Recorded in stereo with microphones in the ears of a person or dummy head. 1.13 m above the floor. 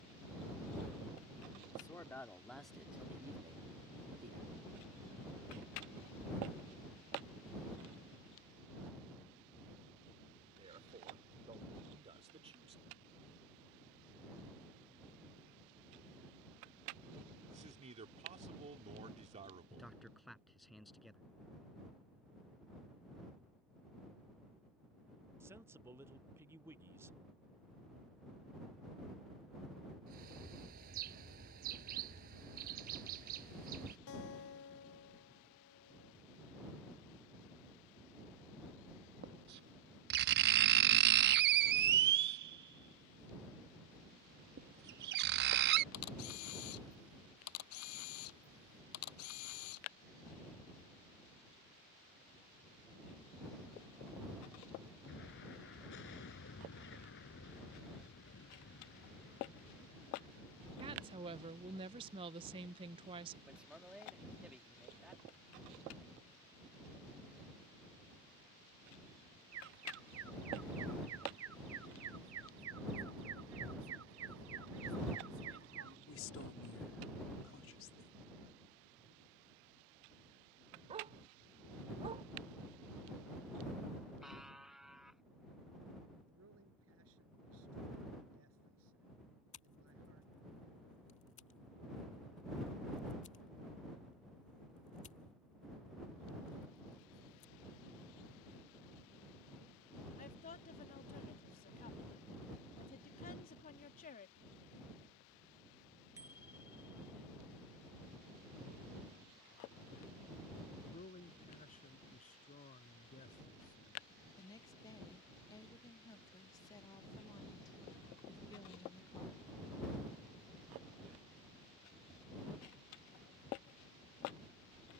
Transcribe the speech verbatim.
The sword battle lasted till the evening. The Therefore, the Lord does the choosing. This is neither possible nor desirable. The doctor clapped his hands together. Sensible little piggy wiggies. However, will never smell the same thing twice. Quince marmalade, Debbie can make that. We stole near cautiously. Jared. Ruling passion is strong and deathless. The next day, Edward and Humphrey set off for Longington with Billy in the car.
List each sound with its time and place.
1.7 s a man speaking: 15° left (ahead or behind); by 4.4 s 50° right (ahead or behind)
10.6 s a man speaking: 30° right (ahead or behind)
17.5 s a man speaking: 35° right (ahead or behind)
19.7 s a man speaking: centre (ahead or behind)
25.4 s a man speaking: 15° right (ahead or behind)
30.1 s a bird: 50° right (ahead or behind)
34.1 s a guitar: 70° left (ahead or behind)
39.2 s writing: 55° right (ahead or behind)
45.9 s a camera shutter: 85° left
55.1 s an explosion: 60° left (ahead or behind)
60.8 s a woman speaking: 30° right (ahead or behind)
63.5 s a man speaking: 5° right (ahead or behind)
69.5 s an alarm: 70° right (ahead or behind)
76.1 s a woman speaking: 70° left (ahead or behind)
80.9 s a dog barking: 30° right (ahead or behind)
84.2 s a buzzer: 5° right (ahead or behind)
86.3 s a man speaking: 80° right
89.5 s scissors: 35° left (ahead or behind)
100.2 s a woman speaking: 40° left (ahead or behind)
106.2 s a bicycle bell: 15° right (ahead or behind)
110.8 s a man speaking: 35° left (ahead or behind)
114.4 s a woman speaking: 20° left (ahead or behind)